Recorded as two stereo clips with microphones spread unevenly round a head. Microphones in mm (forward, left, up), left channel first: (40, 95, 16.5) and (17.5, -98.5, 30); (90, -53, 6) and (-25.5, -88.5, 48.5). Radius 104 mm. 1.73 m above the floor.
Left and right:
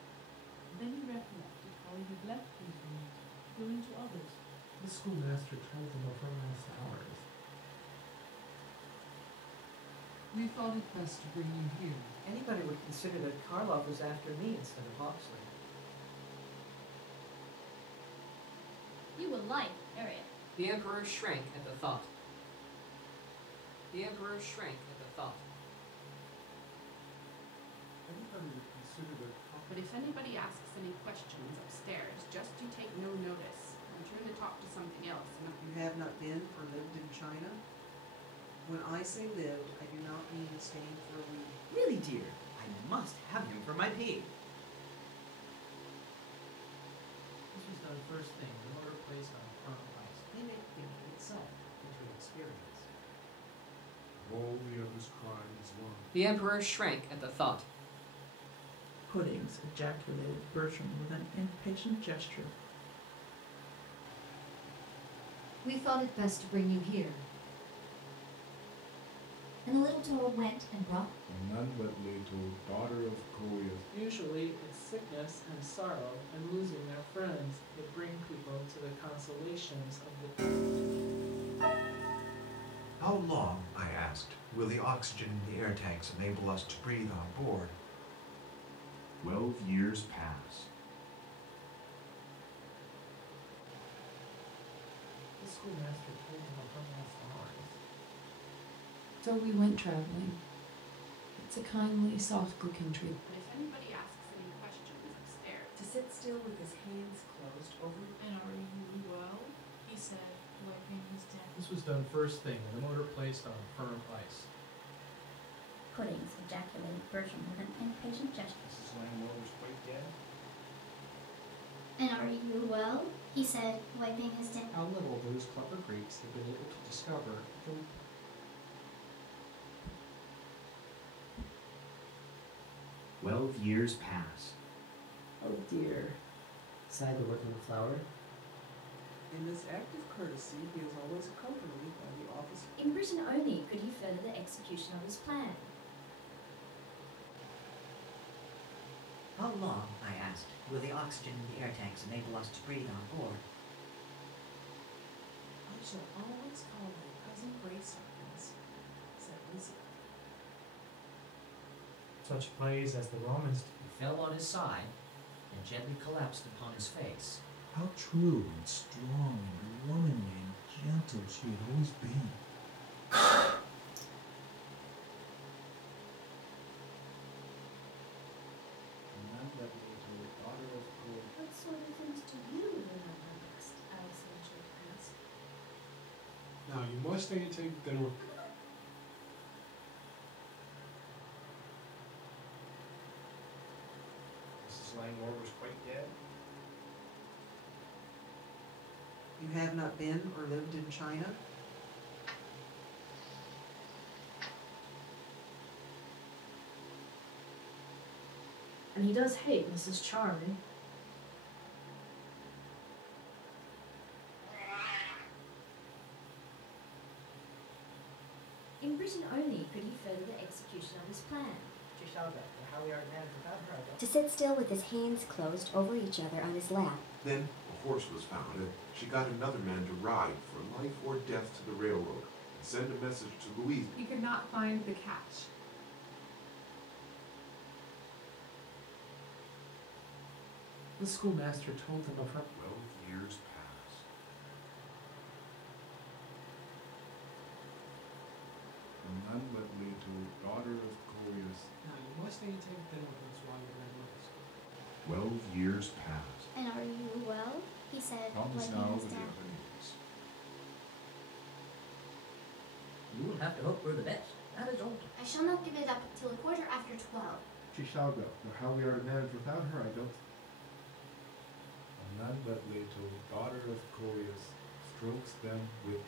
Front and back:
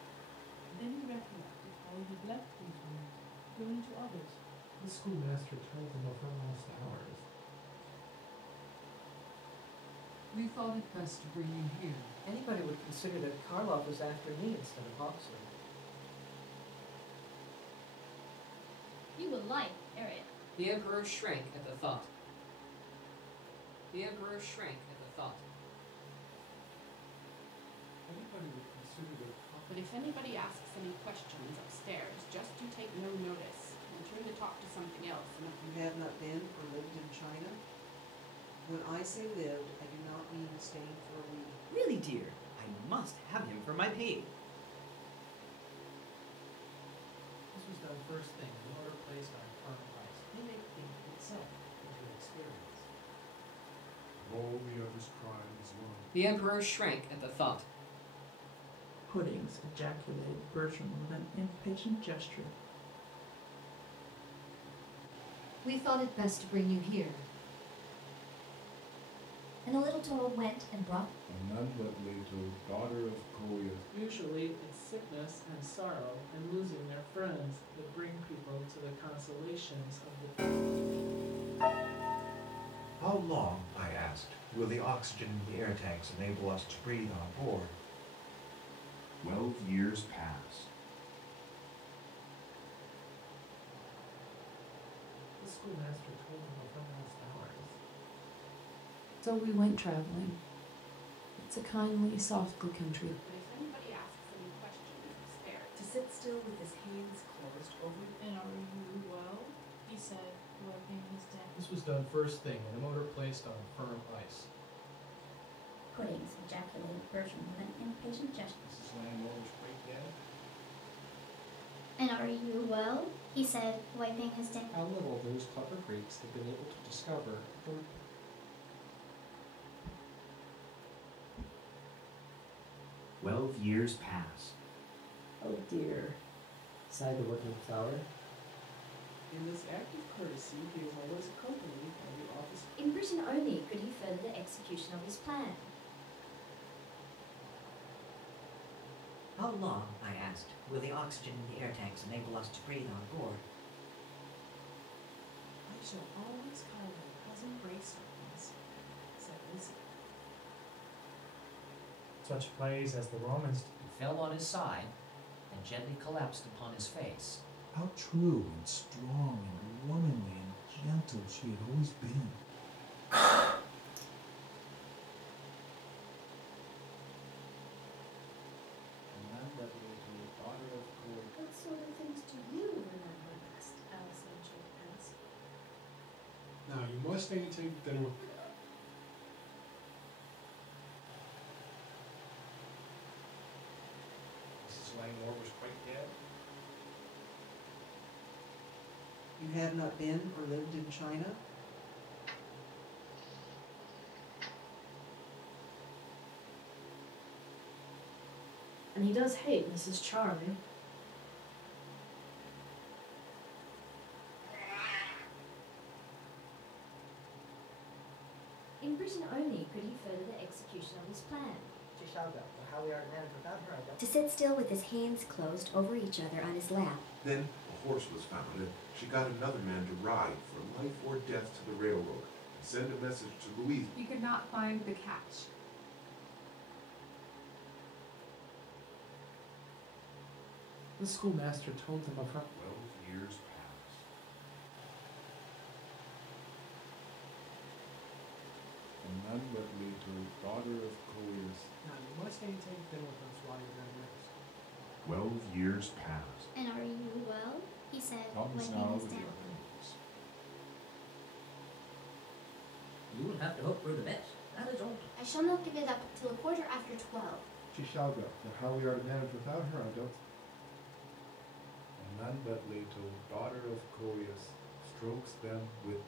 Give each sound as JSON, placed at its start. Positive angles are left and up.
{"t": 0.7, "sound": "a woman speaking", "azimuth_deg": -15, "distance_m": 1.1}
{"t": 4.8, "sound": "a woman speaking", "azimuth_deg": 180, "distance_m": 1.2}
{"t": 10.3, "sound": "a woman speaking", "azimuth_deg": -95, "distance_m": 1.4}
{"t": 12.3, "sound": "a man speaking", "azimuth_deg": -35, "distance_m": 0.9}
{"t": 19.2, "sound": "a woman speaking", "azimuth_deg": -15, "distance_m": 1.2}
{"t": 20.6, "sound": "a man speaking", "azimuth_deg": -20, "distance_m": 1.0}
{"t": 23.9, "sound": "a man speaking", "azimuth_deg": 170, "distance_m": 0.8}
{"t": 28.1, "sound": "a man speaking", "azimuth_deg": 15, "distance_m": 1.0}
{"t": 29.7, "sound": "a woman speaking", "azimuth_deg": -125, "distance_m": 0.6}
{"t": 35.6, "sound": "a woman speaking", "azimuth_deg": -170, "distance_m": 1.1}
{"t": 41.7, "sound": "a man speaking", "azimuth_deg": -145, "distance_m": 0.5}
{"t": 47.5, "sound": "a man speaking", "azimuth_deg": -110, "distance_m": 1.1}
{"t": 50.3, "sound": "a man speaking", "azimuth_deg": 60, "distance_m": 0.6}
{"t": 54.2, "sound": "a man speaking", "azimuth_deg": 165, "distance_m": 0.8}
{"t": 56.1, "sound": "a man speaking", "azimuth_deg": -10, "distance_m": 0.6}
{"t": 59.1, "sound": "a woman speaking", "azimuth_deg": 45, "distance_m": 0.7}
{"t": 65.6, "sound": "a woman speaking", "azimuth_deg": -155, "distance_m": 0.7}
{"t": 69.7, "sound": "a woman speaking", "azimuth_deg": -125, "distance_m": 1.2}
{"t": 71.3, "sound": "a man speaking", "azimuth_deg": 145, "distance_m": 0.5}
{"t": 73.9, "sound": "a woman speaking", "azimuth_deg": 175, "distance_m": 0.8}
{"t": 80.4, "sound": "a piano", "azimuth_deg": -70, "distance_m": 0.6}
{"t": 83.0, "sound": "a man speaking", "azimuth_deg": 80, "distance_m": 0.8}
{"t": 89.2, "sound": "a man speaking", "azimuth_deg": 80, "distance_m": 1.3}
{"t": 95.4, "sound": "a woman speaking", "azimuth_deg": 175, "distance_m": 1.0}
{"t": 99.2, "sound": "a woman speaking", "azimuth_deg": -55, "distance_m": 0.8}
{"t": 103.2, "sound": "a woman speaking", "azimuth_deg": 90, "distance_m": 0.8}
{"t": 105.8, "sound": "a woman speaking", "azimuth_deg": -165, "distance_m": 0.9}
{"t": 108.2, "sound": "a woman speaking", "azimuth_deg": 85, "distance_m": 1.0}
{"t": 111.5, "sound": "a man speaking", "azimuth_deg": -10, "distance_m": 1.1}
{"t": 115.9, "sound": "a woman speaking", "azimuth_deg": 0, "distance_m": 0.9}
{"t": 118.6, "sound": "a man speaking", "azimuth_deg": 75, "distance_m": 0.6}
{"t": 122.0, "sound": "a woman speaking", "azimuth_deg": -75, "distance_m": 1.1}
{"t": 124.7, "sound": "a man speaking", "azimuth_deg": -140, "distance_m": 1.0}
{"t": 127.9, "sound": "a whoosh", "azimuth_deg": 10, "distance_m": 1.6}
{"t": 133.2, "sound": "a man speaking", "azimuth_deg": -165, "distance_m": 0.7}
{"t": 135.4, "sound": "a man speaking", "azimuth_deg": 95, "distance_m": 0.7}
{"t": 139.3, "sound": "a woman speaking", "azimuth_deg": -25, "distance_m": 0.7}
{"t": 142.8, "sound": "a woman speaking", "azimuth_deg": -95, "distance_m": 1.1}
{"t": 149.4, "sound": "a man speaking", "azimuth_deg": -160, "distance_m": 0.8}
{"t": 155.7, "sound": "a woman speaking", "azimuth_deg": -165, "distance_m": 0.7}
{"t": 162.2, "sound": "a man speaking", "azimuth_deg": -100, "distance_m": 1.1}
{"t": 163.8, "sound": "a man speaking", "azimuth_deg": -75, "distance_m": 1.2}
{"t": 167.7, "sound": "a man speaking", "azimuth_deg": -95, "distance_m": 1.3}
{"t": 173.1, "sound": "breathing", "azimuth_deg": -105, "distance_m": 0.6}
{"t": 179.1, "sound": "a man speaking", "azimuth_deg": -110, "distance_m": 1.0}
{"t": 181.4, "sound": "a woman speaking", "azimuth_deg": 80, "distance_m": 1.0}
{"t": 186.7, "sound": "a man speaking", "azimuth_deg": 180, "distance_m": 0.8}
{"t": 188.2, "sound": "a giggle", "azimuth_deg": 110, "distance_m": 0.7}
{"t": 194.6, "sound": "a man speaking", "azimuth_deg": 180, "distance_m": 0.9}
{"t": 199.4, "sound": "a woman speaking", "azimuth_deg": -10, "distance_m": 1.0}
{"t": 202.3, "sound": "keys jangling", "azimuth_deg": 175, "distance_m": 1.3}
{"t": 208.9, "sound": "a woman speaking", "azimuth_deg": -140, "distance_m": 0.7}
{"t": 214.4, "sound": "a cat meowing", "azimuth_deg": -110, "distance_m": 1.9}
{"t": 218.8, "sound": "a woman speaking", "azimuth_deg": 120, "distance_m": 0.6}
{"t": 222.0, "sound": "a man speaking", "azimuth_deg": -50, "distance_m": 0.9}
{"t": 224.0, "sound": "a woman speaking", "azimuth_deg": 15, "distance_m": 0.5}
{"t": 227.2, "sound": "a man speaking", "azimuth_deg": 175, "distance_m": 0.7}
{"t": 234.0, "sound": "a woman speaking", "azimuth_deg": -90, "distance_m": 1.3}
{"t": 241.0, "sound": "a woman speaking", "azimuth_deg": -120, "distance_m": 0.7}
{"t": 242.5, "sound": "a man speaking", "azimuth_deg": 65, "distance_m": 0.7}
{"t": 249.0, "sound": "a man speaking", "azimuth_deg": -115, "distance_m": 0.6}
{"t": 251.8, "sound": "a man speaking", "azimuth_deg": -65, "distance_m": 0.6}
{"t": 255.1, "sound": "a man speaking", "azimuth_deg": -120, "distance_m": 0.6}
{"t": 256.6, "sound": "a woman speaking", "azimuth_deg": 5, "distance_m": 0.5}
{"t": 258.3, "sound": "a man speaking", "azimuth_deg": 70, "distance_m": 0.6}
{"t": 263.1, "sound": "a man speaking", "azimuth_deg": -155, "distance_m": 0.6}
{"t": 265.2, "sound": "a woman speaking", "azimuth_deg": -105, "distance_m": 1.2}
{"t": 267.7, "sound": "a man speaking", "azimuth_deg": 180, "distance_m": 1.3}
{"t": 272.0, "sound": "a man speaking", "azimuth_deg": -100, "distance_m": 1.0}